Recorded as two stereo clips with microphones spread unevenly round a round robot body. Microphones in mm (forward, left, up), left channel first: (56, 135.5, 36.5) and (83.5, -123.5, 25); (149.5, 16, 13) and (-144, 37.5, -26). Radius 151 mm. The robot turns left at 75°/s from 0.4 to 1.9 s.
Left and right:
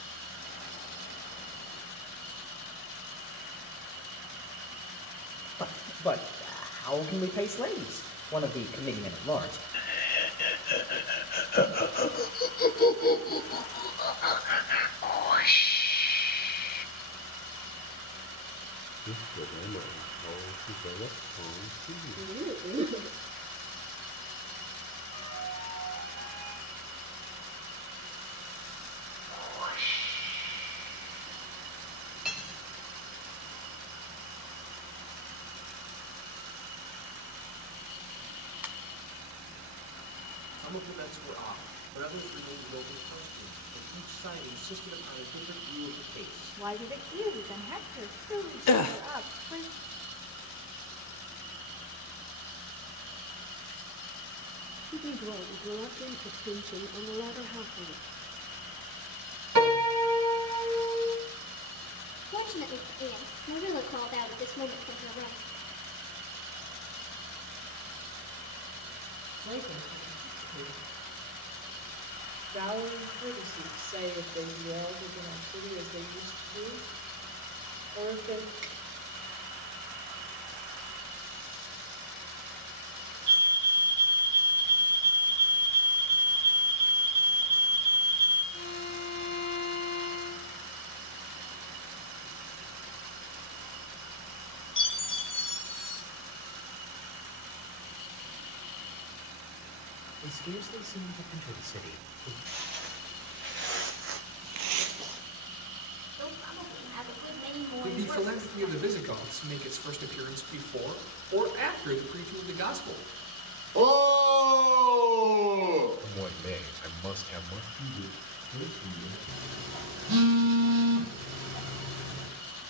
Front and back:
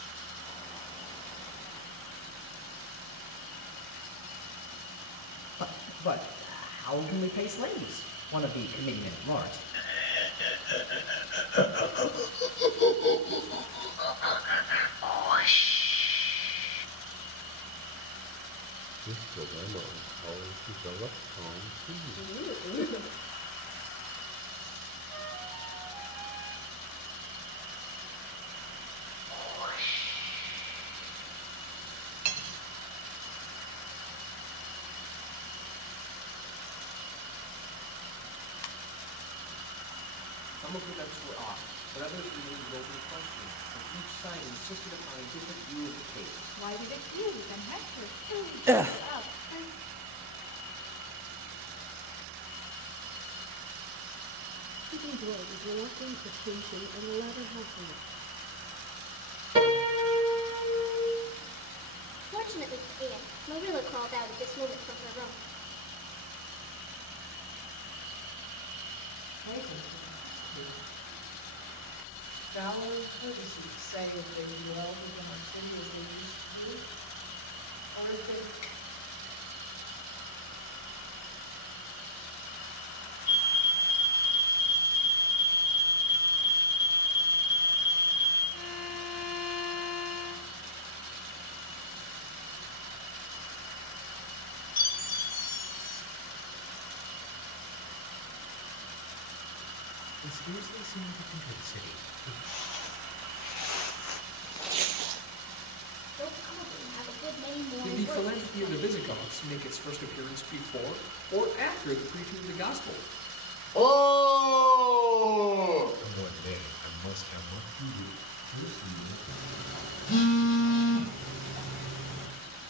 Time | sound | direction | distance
5.6 | a man speaking | 15° left | 1.5 m
9.7 | laughter | 45° left | 1.3 m
15.0 | a whoosh | 40° left | 0.5 m
19.1 | a man speaking | 120° left | 0.9 m
22.2 | laughter | 55° right | 0.9 m
25.1 | a flute | 145° right | 4.5 m
29.3 | a whoosh | 80° right | 9 m
32.2 | cutlery clinking | 170° right | 1.3 m
38.6 | a ringtone | straight ahead | 1.3 m
40.6 | a man speaking | 90° right | 2.5 m
46.6 | a woman speaking | 10° right | 3 m
48.7 | a gasp | 100° left | 0.7 m
54.9 | a woman speaking | 160° right | 0.9 m
59.5 | a piano | 110° right | 3.5 m
62.3 | a woman speaking | 95° left | 1.5 m
69.3 | a woman speaking | 30° right | 4.5 m
72.5 | a woman speaking | 30° right | 5 m
78.6 | a finger snap | 40° right | 4.5 m
83.3 | a fire alarm | 50° right | 4.5 m
88.5 | a violin | 45° left | 2 m
94.8 | a chime | 30° left | 1.8 m
100.2 | a man speaking | 30° right | 2 m
102.5 | footsteps | 30° right | 3.5 m
106.2 | a woman speaking | 80° right | 5 m
107.8 | a man speaking | 65° right | 2.5 m
113.8 | a shout | 80° right | 1.9 m
116.0 | a man speaking | 10° left | 1.8 m
117.7 | a man speaking | 155° right | 6.5 m
119.3 | a phone buzzing | 70° right | 6.5 m